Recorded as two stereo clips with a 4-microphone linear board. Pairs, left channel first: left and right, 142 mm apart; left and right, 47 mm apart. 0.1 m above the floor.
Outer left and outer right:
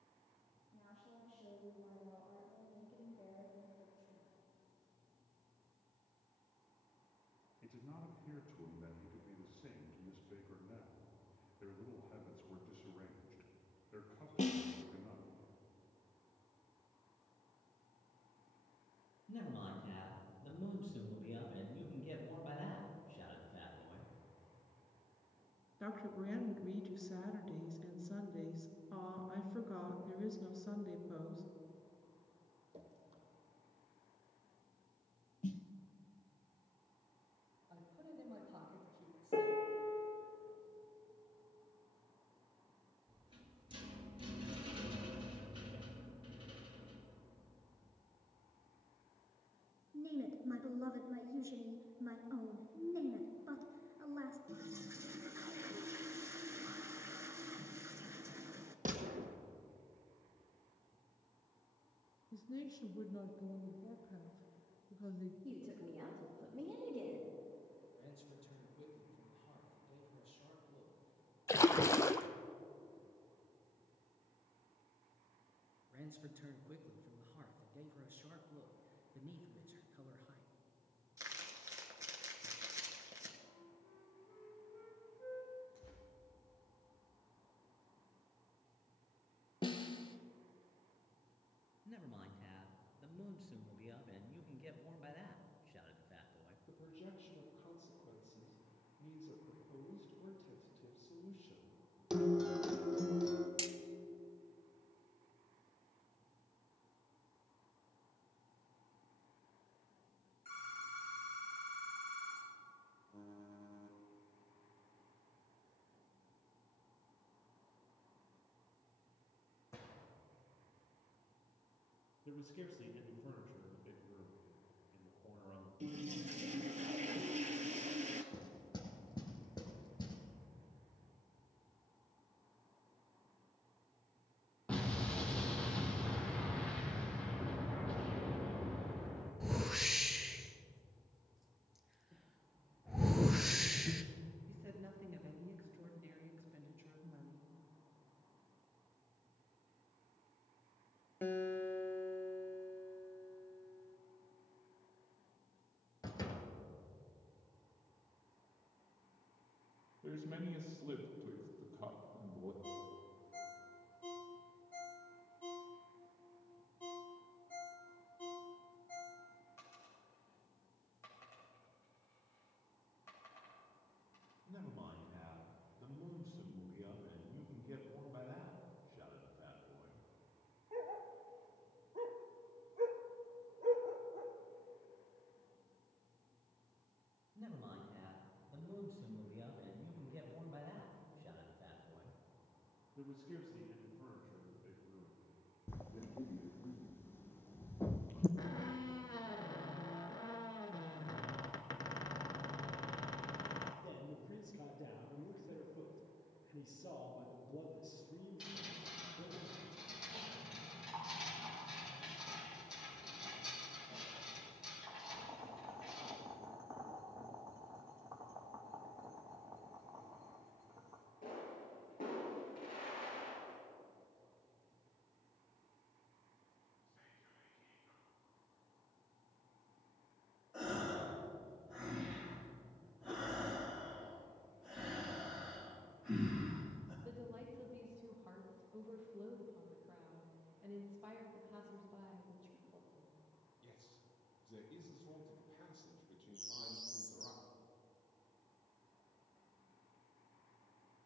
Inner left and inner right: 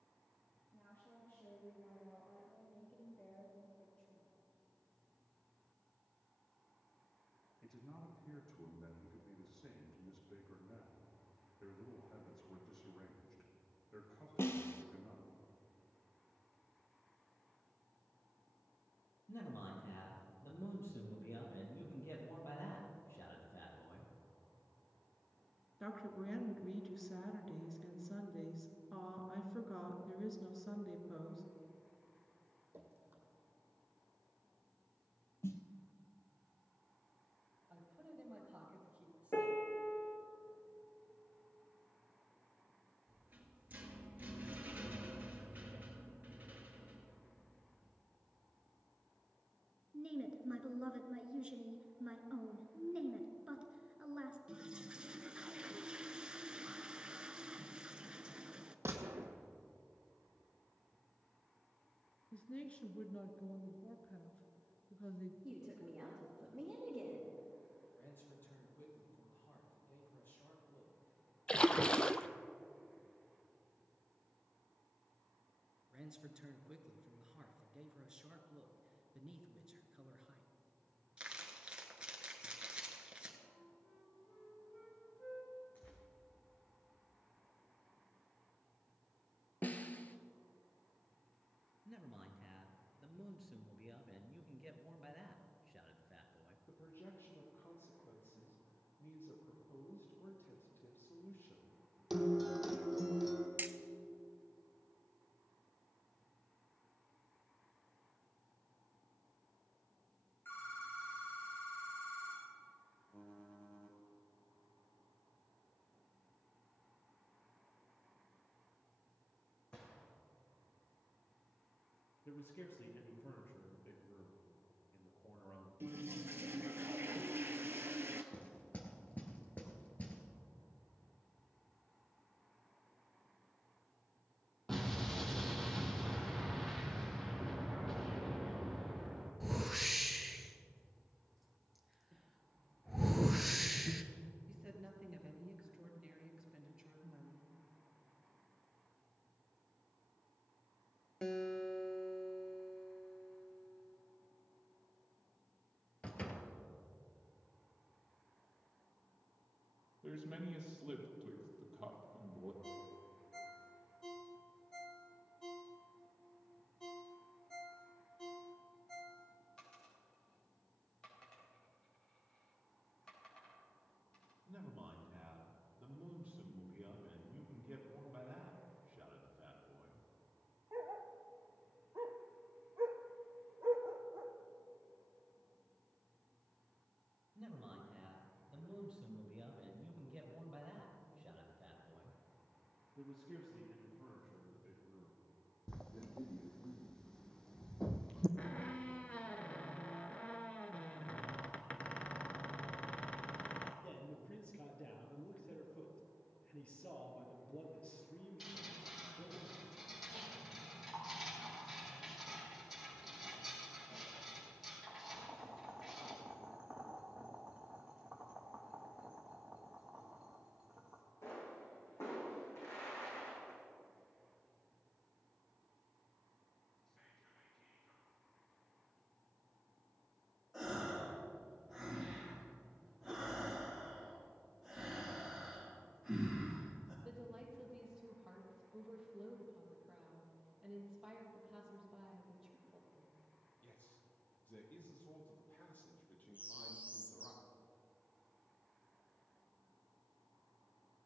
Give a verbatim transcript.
Now shall I show thee why thou art a naked and bare thing of truth. It did not appear to him that he could be the same to Miss Baker now. Their little habits were disarranged, their customs broken up. Never mind, Cap. The moon soon will be up, and you can get warm by that, shouted the fat boy. Doctor Brand would read you Saturdays and Sundays. Ah, I forgot, there is no Sunday post. I put it in my pocket to keep it safe. Name it, my beloved, my usually my own. Name it, but alas. His nation would not go on the warpath because they. You took me out and put me in again. Rance returned quickly from the park and gave her a sharp look. Ransford turned quickly from the hearth and gave her a sharp look, beneath which her color heightened. Never mind, Tab. The moon soon will be up, and you can get warm by that, shouted the fat boy. The projection of consequences needs a proposed or tentative solution. There was scarcely any furniture in the big room. In the corner on the He said nothing of any extraordinary expenditure of money. There's many a slip twixt the cup and the lip. Never mind, Tab. The moon soon will be up, and you can get warm by that, shouted the fat boy. Never mind, Tab. The moon soon will be up, and you can get warm by that, shouted the fat boy. There was scarcely any furniture in the big room. The hideous room. Then the prince got down and looked at her foot, and he saw by the blood that streamed from it that The delights of these two hearts overflowed upon the crowd, and inspired the passers-by with cheerfulness. Yes, there is a sort of passage which inclines to the right.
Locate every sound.
0.7 s a woman speaking: 55° left (ahead or behind), 3.5 m; by 4.3 s 25° left (ahead or behind), 2 m
7.6 s a man speaking: 10° left (ahead or behind), 4 m
14.4 s a snare drum: 60° left (ahead or behind), 0.8 m
19.3 s a man speaking: 65° left (ahead or behind), 3 m
25.8 s a woman speaking: centre (ahead or behind), 1.6 m
32.7 s dripping: 45° right (ahead or behind), 2 m
35.4 s a snare drum: 65° left (ahead or behind), 1.0 m
37.7 s a man speaking: 30° right (ahead or behind), 4 m
39.3 s a piano: 45° left (ahead or behind), 1.5 m
43.1 s a rattle: 35° right (ahead or behind), 2 m
49.9 s a woman speaking: 20° right (ahead or behind), 1.1 m
54.5 s a toilet flushing: 20° right (ahead or behind), 0.6 m
58.9 s a gunshot: 70° right (ahead or behind), 1.2 m
62.3 s a woman speaking: 30° left (ahead or behind), 1.2 m
65.4 s a woman speaking: 10° right (ahead or behind), 5.5 m
67.9 s a man speaking: 45° left (ahead or behind), 4 m
71.5 s a splash: 20° left (ahead or behind), 0.5 m
75.9 s a man speaking: 15° right (ahead or behind), 1.5 m
81.2 s crumpling: 20° right (ahead or behind), 1.7 m
83.4 s a flute: 15° left (ahead or behind), 3.5 m
85.8 s tearing paper: 40° left (ahead or behind), 4 m
89.6 s a snare drum: 40° left (ahead or behind), 0.7 m
91.8 s a man speaking: centre (ahead or behind), 1.5 m
96.7 s a man speaking: 50° left (ahead or behind), 3 m
102.1 s a guitar: 5° right (ahead or behind), 1.3 m
103.6 s hammering: 45° right (ahead or behind), 0.5 m
110.5 s a phone ringing: 45° left (ahead or behind), 3 m
113.1 s typing on a keyboard: 30° left (ahead or behind), 2.0 m
119.7 s a gunshot: 20° left (ahead or behind), 4 m
122.2 s a man speaking: 55° left (ahead or behind), 2.5 m
125.8 s a toilet flushing: 55° right (ahead or behind), 0.9 m
128.3 s knocking: 30° left (ahead or behind), 1.9 m
134.7 s an explosion: 10° left (ahead or behind), 2 m
139.4 s a whoosh: centre (ahead or behind), 0.9 m
144.5 s a woman speaking: 15° right (ahead or behind), 2.5 m
151.2 s a guitar: 15° left (ahead or behind), 0.8 m
156.0 s a door slam: 25° left (ahead or behind), 1.5 m
160.0 s a man speaking: 15° right (ahead or behind), 3 m
162.6 s a ringtone: 10° left (ahead or behind), 1.7 m
169.6 s a dropped coin: 20° left (ahead or behind), 4.5 m
174.5 s a man speaking: 25° right (ahead or behind), 3 m
180.7 s a dog barking: 60° right (ahead or behind), 1.0 m
187.3 s a man speaking: 20° right (ahead or behind), 3.5 m
192.9 s a man speaking: 10° left (ahead or behind), 4 m
195.7 s writing: 15° left (ahead or behind), 0.8 m
198.4 s a squeak: 30° left (ahead or behind), 0.7 m
203.8 s a man speaking: 25° left (ahead or behind), 2.5 m
208.4 s dripping: 5° right (ahead or behind), 4.5 m
215.1 s boiling: 20° right (ahead or behind), 3 m
221.2 s a pop: 80° left, 4.5 m
226.9 s whispering: 10° left (ahead or behind), 4 m
230.5 s a gasp: 5° right (ahead or behind), 6 m
237.1 s a woman speaking: 15° right (ahead or behind), 3.5 m
243.6 s a man speaking: 40° left (ahead or behind), 3 m
246.3 s a bird: 30° right (ahead or behind), 1.4 m